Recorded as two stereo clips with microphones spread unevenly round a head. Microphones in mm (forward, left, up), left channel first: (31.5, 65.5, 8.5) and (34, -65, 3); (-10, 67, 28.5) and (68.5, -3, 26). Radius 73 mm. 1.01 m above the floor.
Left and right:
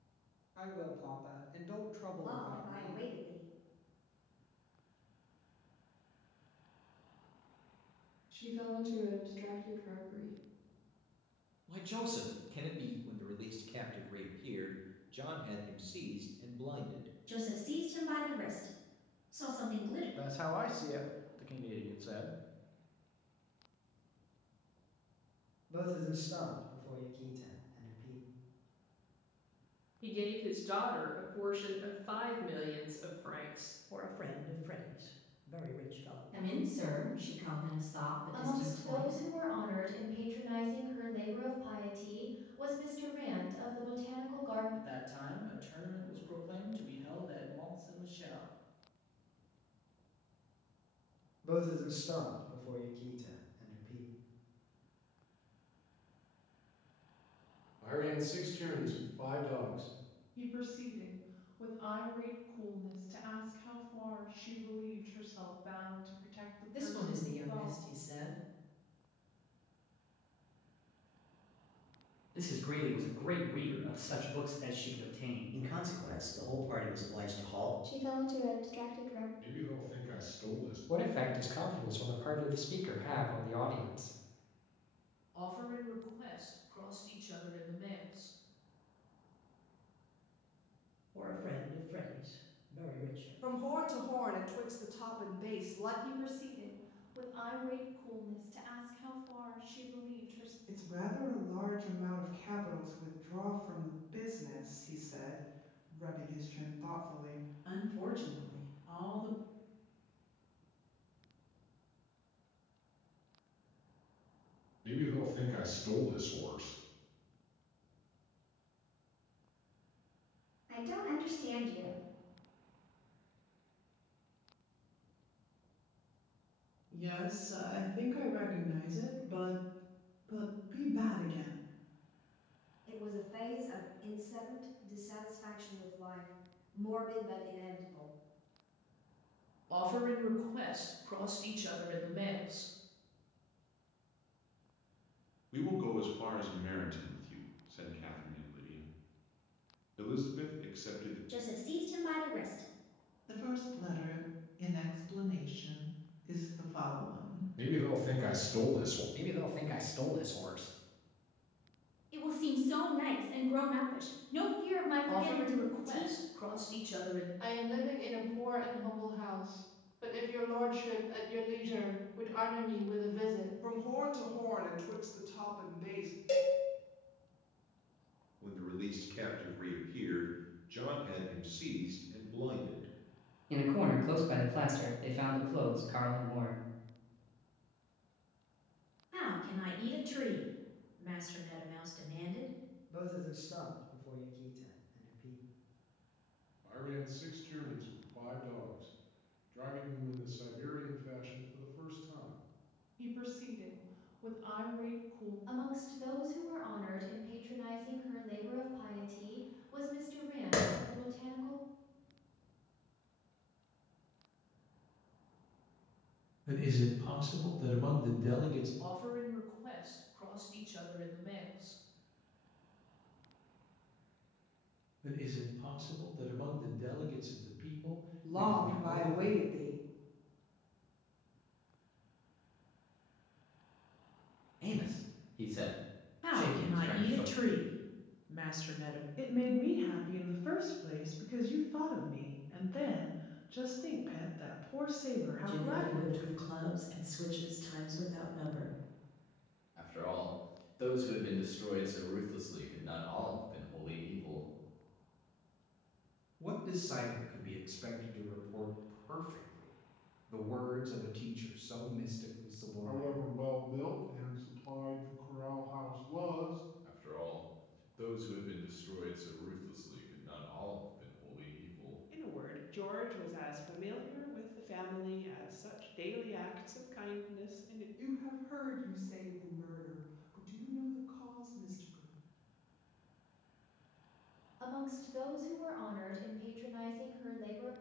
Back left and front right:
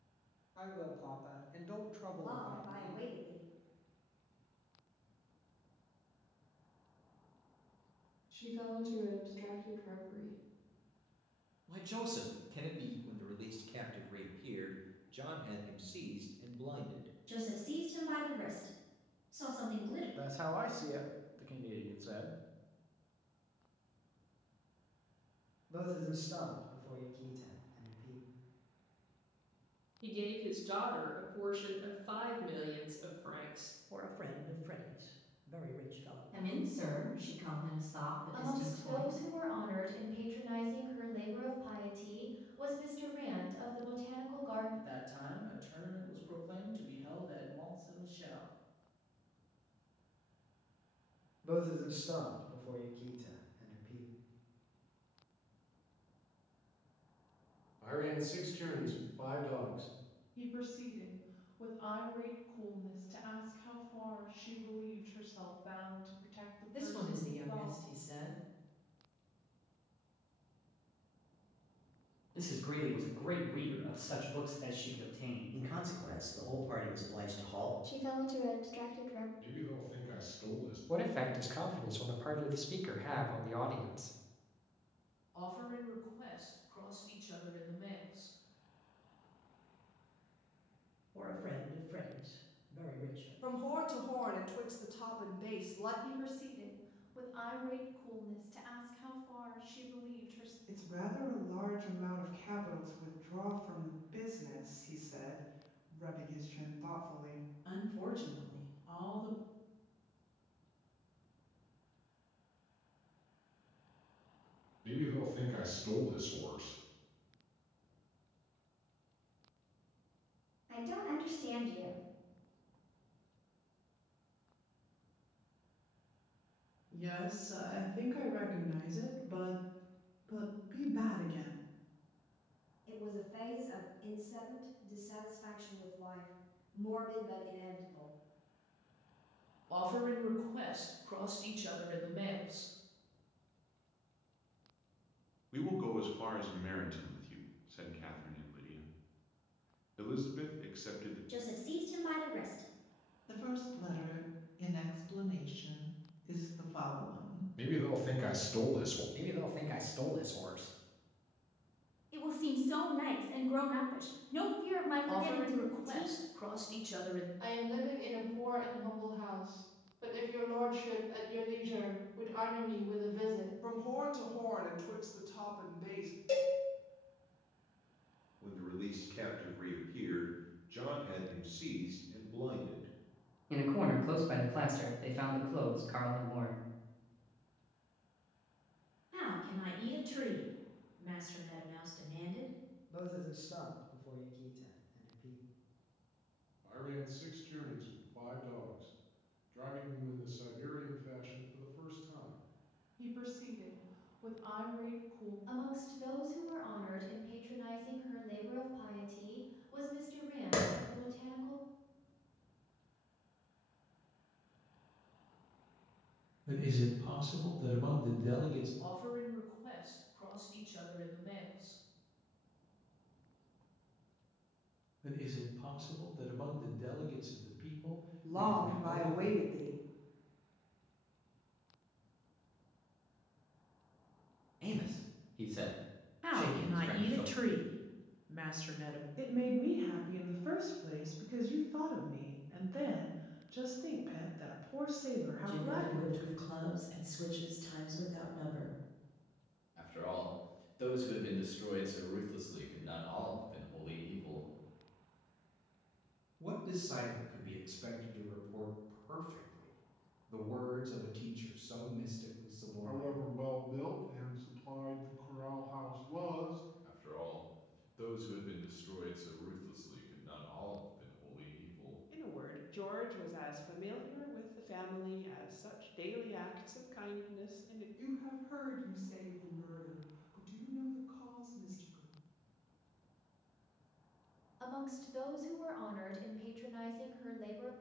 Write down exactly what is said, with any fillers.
I will, Papa, and don't trouble Long without have I leave. awaited thee. She fell into a distracted reverie. Why, Joseph, can it be when the released captive reappeared, John had him seized and blinded? Joseph seized him by the wrist, saw something glitter. That's how I see it, the Canadian said. Both of them stopped before Yaquita and her people. He gave his daughter a portion of five millions of francs. For a friend of Freddy's. Very rich fellow. Come in, sir. She called him a sop, a Amongst those who were honored in patronizing her labor of piety was Mister Rand of the Botanical Garden. At that time, a tournament was proclaimed to be held at Mont Saint-Michel. Both of them stopped before Yaquita and her people. I ran six turns with five dogs. He proceeded with irate coolness to ask how far she believed herself bound to protect the This one is the youngest, he said. Missus Greeley was a great reader of such books as she could obtain. In consequence, the whole party was obliged to halt. She fell into a distracted reverie. Maybe they'll think I stole this. What effect does confidence on the part of the speaker have on the audience? Offer and request crossed each other in the mails. For a friend of Freddy's. Very rich. From horn to horn and twixt the top and base, like he proceeded with irate coolness to ask how far she believed her. It's rather a large amount of capital to withdraw from the business, he said, rubbing his chin thoughtfully. Unfortunately, all the Maybe they'll think I stole this horse. I don't understand you. Yes, I think I recognize it, but, but be bad again. It was a phase of incessant dissatisfaction with life, morbid but inevitable. Offer and request crossed each other in the mails. We will go as far as Meryton with you, said Catherine and Lydia. Elizabeth accepted the... Joseph seized him by the wrist. The first letter in explanation is the following. Maybe they'll think I stole this horse. Maybe they'll think I stole this horse. It will seem so nice and grown-uppish. No fear of my forgetting Offer and to request crossed each other in... I am living in a poor and humble house. But if your lordship at your leisure would honor me with a visit. From horn to horn and twixt the top and base. When the released captive reappeared, John had him seized and blinded. In a corner close by the plaster, they found the clothes Carl had worn. How can I eat a tree? Master Meadowmouse demanded. Both of them stopped before Yaquita and her people. I ran six turns with five dogs, driving them in the Siberian fashion for the first time. He proceeded with irate cool. Amongst those who were honored in patronizing her labor of piety was Mister Rand of the Botanical. But is it possible that among the delegates... Offer and request crossed each other in the mails. But is it possible that among the delegates of the people... Long have I awaited thee. Amos, he said. How can I eat a tree? Master Meadow. It made me happy in the first place because you thought of me. And then, just think, Pet, that poor sailor, how glad he would be. Gingerbread whipped with clubs and switches times without number. After all, those who had been destroyed so ruthlessly could not all have been wholly evil. What disciple could be expected to report perfectly the words of a teacher so mystically sublime? However well built and supplied the corral house was, after all, those who had been destroyed so ruthlessly could not all have been wholly evil. In a word, George was as familiar with the family as such daily acts of kindness and... You have heard, you say, of the murder, but do you know the cause, Mister Green? Amongst those who were honored in patronizing her labor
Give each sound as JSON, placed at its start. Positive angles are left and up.
{"t": 0.6, "sound": "a woman speaking", "azimuth_deg": 95, "distance_m": 1.3}
{"t": 2.1, "sound": "a woman speaking", "azimuth_deg": 95, "distance_m": 0.9}
{"t": 8.3, "sound": "a woman speaking", "azimuth_deg": 85, "distance_m": 1.3}
{"t": 11.7, "sound": "a man speaking", "azimuth_deg": -70, "distance_m": 0.6}
{"t": 13.1, "sound": "a man speaking", "azimuth_deg": -50, "distance_m": 0.5}
{"t": 17.3, "sound": "a woman speaking", "azimuth_deg": -75, "distance_m": 1.3}
{"t": 20.2, "sound": "a man speaking", "azimuth_deg": 15, "distance_m": 0.6}
{"t": 25.7, "sound": "a man speaking", "azimuth_deg": -90, "distance_m": 0.8}
{"t": 30.0, "sound": "a woman speaking", "azimuth_deg": -20, "distance_m": 0.6}
{"t": 33.9, "sound": "a man speaking", "azimuth_deg": 20, "distance_m": 0.6}
{"t": 36.3, "sound": "a woman speaking", "azimuth_deg": -95, "distance_m": 0.9}
{"t": 38.3, "sound": "a woman speaking", "azimuth_deg": -65, "distance_m": 1.2}
{"t": 44.7, "sound": "a man speaking", "azimuth_deg": 5, "distance_m": 1.4}
{"t": 51.4, "sound": "a man speaking", "azimuth_deg": 30, "distance_m": 1.0}
{"t": 57.8, "sound": "a man speaking", "azimuth_deg": 70, "distance_m": 1.1}
{"t": 60.4, "sound": "a woman speaking", "azimuth_deg": 115, "distance_m": 0.8}
{"t": 66.7, "sound": "a woman speaking", "azimuth_deg": 60, "distance_m": 1.0}
{"t": 72.3, "sound": "a man speaking", "azimuth_deg": 95, "distance_m": 1.4}
{"t": 75.5, "sound": "a man speaking", "azimuth_deg": -105, "distance_m": 0.7}
{"t": 77.8, "sound": "a woman speaking", "azimuth_deg": 125, "distance_m": 0.5}
{"t": 79.4, "sound": "a man speaking", "azimuth_deg": 115, "distance_m": 1.1}
{"t": 80.9, "sound": "a man speaking", "azimuth_deg": 45, "distance_m": 0.7}
{"t": 85.3, "sound": "a woman speaking", "azimuth_deg": 85, "distance_m": 1.5}
{"t": 91.1, "sound": "a man speaking", "azimuth_deg": -125, "distance_m": 1.1}
{"t": 93.4, "sound": "a woman speaking", "azimuth_deg": 150, "distance_m": 0.6}
{"t": 96.0, "sound": "a woman speaking", "azimuth_deg": -130, "distance_m": 0.7}
{"t": 100.7, "sound": "a woman speaking", "azimuth_deg": -40, "distance_m": 0.9}
{"t": 107.7, "sound": "a woman speaking", "azimuth_deg": 160, "distance_m": 0.9}
{"t": 114.8, "sound": "a man speaking", "azimuth_deg": -50, "distance_m": 1.3}
{"t": 120.7, "sound": "a woman speaking", "azimuth_deg": -70, "distance_m": 1.3}
{"t": 126.9, "sound": "a woman speaking", "azimuth_deg": -115, "distance_m": 1.1}
{"t": 132.9, "sound": "a woman speaking", "azimuth_deg": 175, "distance_m": 1.5}
{"t": 139.7, "sound": "a woman speaking", "azimuth_deg": -70, "distance_m": 0.7}
{"t": 145.5, "sound": "a man speaking", "azimuth_deg": 60, "distance_m": 0.8}
{"t": 151.3, "sound": "a woman speaking", "azimuth_deg": 140, "distance_m": 1.1}
{"t": 153.3, "sound": "a woman speaking", "azimuth_deg": 115, "distance_m": 0.9}
{"t": 157.6, "sound": "a man speaking", "azimuth_deg": -130, "distance_m": 0.6}
{"t": 159.1, "sound": "a man speaking", "azimuth_deg": 15, "distance_m": 0.7}
{"t": 162.1, "sound": "a woman speaking", "azimuth_deg": 75, "distance_m": 0.8}
{"t": 165.1, "sound": "a woman speaking", "azimuth_deg": 40, "distance_m": 0.6}
{"t": 167.4, "sound": "a woman speaking", "azimuth_deg": 5, "distance_m": 1.3}
{"t": 173.6, "sound": "a woman speaking", "azimuth_deg": 100, "distance_m": 0.8}
{"t": 176.3, "sound": "a cowbell", "azimuth_deg": 100, "distance_m": 1.1}
{"t": 178.4, "sound": "a man speaking", "azimuth_deg": -110, "distance_m": 0.6}
{"t": 183.5, "sound": "a man speaking", "azimuth_deg": -110, "distance_m": 0.6}
{"t": 189.1, "sound": "a woman speaking", "azimuth_deg": -10, "distance_m": 1.4}
{"t": 192.9, "sound": "a man speaking", "azimuth_deg": 95, "distance_m": 0.6}
{"t": 196.6, "sound": "a man speaking", "azimuth_deg": -65, "distance_m": 0.8}
{"t": 203.0, "sound": "a woman speaking", "azimuth_deg": -90, "distance_m": 0.6}
{"t": 205.5, "sound": "a woman speaking", "azimuth_deg": 180, "distance_m": 1.3}
{"t": 210.5, "sound": "a clap", "azimuth_deg": 100, "distance_m": 0.8}
{"t": 216.5, "sound": "a man speaking", "azimuth_deg": 0, "distance_m": 1.5}
{"t": 218.8, "sound": "a woman speaking", "azimuth_deg": 175, "distance_m": 1.4}
{"t": 225.0, "sound": "a man speaking", "azimuth_deg": -125, "distance_m": 0.7}
{"t": 228.2, "sound": "a woman speaking", "azimuth_deg": -85, "distance_m": 0.5}
{"t": 234.6, "sound": "a man speaking", "azimuth_deg": 30, "distance_m": 0.6}
{"t": 236.2, "sound": "a woman speaking", "azimuth_deg": 35, "distance_m": 0.7}
{"t": 239.2, "sound": "a woman speaking", "azimuth_deg": 15, "distance_m": 0.5}
{"t": 245.5, "sound": "a woman speaking", "azimuth_deg": -175, "distance_m": 1.5}
{"t": 249.8, "sound": "a man speaking", "azimuth_deg": 165, "distance_m": 0.8}
{"t": 256.4, "sound": "a man speaking", "azimuth_deg": -15, "distance_m": 0.7}
{"t": 262.8, "sound": "a man speaking", "azimuth_deg": 45, "distance_m": 0.8}
{"t": 266.8, "sound": "a man speaking", "azimuth_deg": -155, "distance_m": 0.5}
{"t": 272.1, "sound": "a woman speaking", "azimuth_deg": 115, "distance_m": 0.6}
{"t": 278.0, "sound": "a woman speaking", "azimuth_deg": 165, "distance_m": 1.1}
{"t": 284.6, "sound": "a woman speaking", "azimuth_deg": -130, "distance_m": 0.6}